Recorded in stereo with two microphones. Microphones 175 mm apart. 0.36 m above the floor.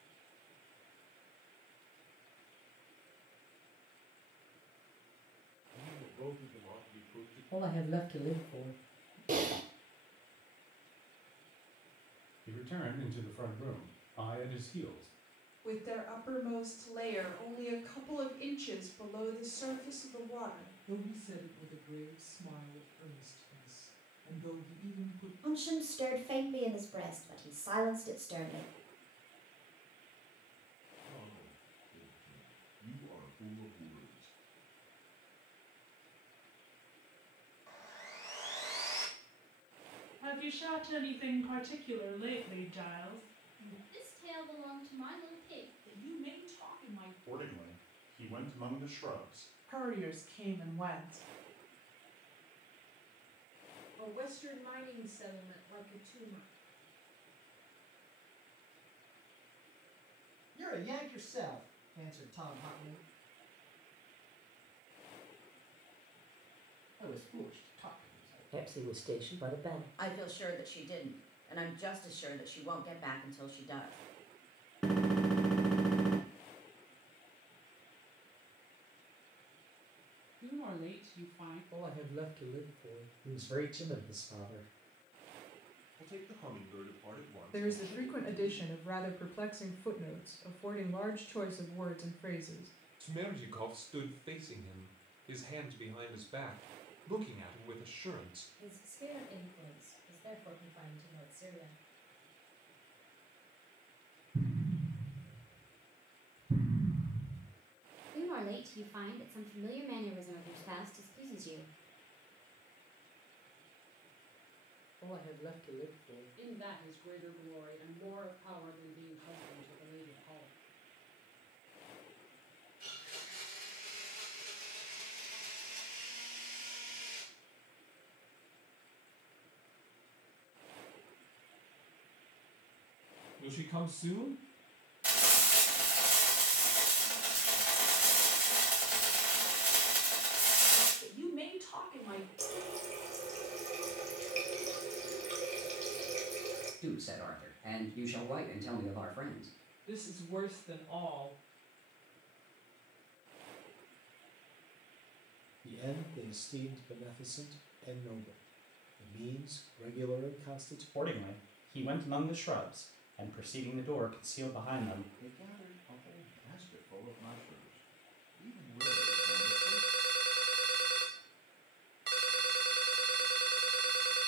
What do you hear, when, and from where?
5.7 s a man speaking: 55° right (ahead or behind), 2.5 m; by 7.4 s 5° left (ahead or behind), 1.2 m
7.5 s a man speaking: 50° left (ahead or behind), 1.3 m
9.3 s typing on a keyboard: 50° right (ahead or behind), 0.6 m
12.5 s a man speaking: 30° left (ahead or behind), 1.7 m
15.6 s a woman speaking: 20° left (ahead or behind), 1.8 m
20.9 s a woman speaking: 65° right (ahead or behind), 2 m
25.4 s a woman speaking: 35° right (ahead or behind), 1.2 m
31.1 s a man speaking: 45° right (ahead or behind), 2.5 m
37.7 s sawing: 20° left (ahead or behind), 0.9 m
40.2 s a woman speaking: 35° right (ahead or behind), 3 m
43.9 s a woman speaking: 30° right (ahead or behind), 2.5 m
45.9 s a woman speaking: 40° right (ahead or behind), 2 m
47.3 s a man speaking: 35° right (ahead or behind), 2.5 m
49.7 s a woman speaking: 10° right (ahead or behind), 1.6 m
54.0 s a woman speaking: 55° right (ahead or behind), 2.5 m
60.5 s a man speaking: 35° right (ahead or behind), 3 m
67.0 s a man speaking: 40° right (ahead or behind), 3 m
68.5 s a woman speaking: 25° right (ahead or behind), 0.9 m
70.0 s a woman speaking: 25° left (ahead or behind), 1.2 m
74.8 s a gunshot: 5° left (ahead or behind), 1.1 m
80.4 s a woman speaking: 40° right (ahead or behind), 1.7 m
81.7 s a man speaking: 25° right (ahead or behind), 1.1 m
83.2 s a man speaking: 25° right (ahead or behind), 1.3 m
86.0 s a man speaking: 20° right (ahead or behind), 1.3 m
87.5 s a woman speaking: 10° left (ahead or behind), 1.1 m
93.0 s a man speaking: 30° right (ahead or behind), 0.9 m
98.6 s a woman speaking: 35° right (ahead or behind), 2 m
104.3 s an explosion: 40° right (ahead or behind), 3 m
108.1 s a woman speaking: 15° right (ahead or behind), 1.1 m
115.0 s a man speaking: 25° left (ahead or behind), 0.8 m
116.4 s a woman speaking: 40° right (ahead or behind), 1.0 m
122.8 s a blender: 50° right (ahead or behind), 1.5 m
133.4 s a man speaking: 40° right (ahead or behind), 2 m
135.0 s frying: 10° right (ahead or behind), 2 m
141.0 s a woman speaking: 10° left (ahead or behind), 2.0 m
142.4 s a running tap: 40° right (ahead or behind), 0.8 m
146.8 s a man speaking: 20° right (ahead or behind), 1.7 m
149.9 s a woman speaking: 40° right (ahead or behind), 1.5 m
155.6 s a man speaking: 25° right (ahead or behind), 0.9 m
160.9 s a man speaking: 45° left (ahead or behind), 1.3 m
165.2 s a man speaking: 40° right (ahead or behind), 2.5 m
168.8 s a ringtone: 70° right (ahead or behind), 0.7 m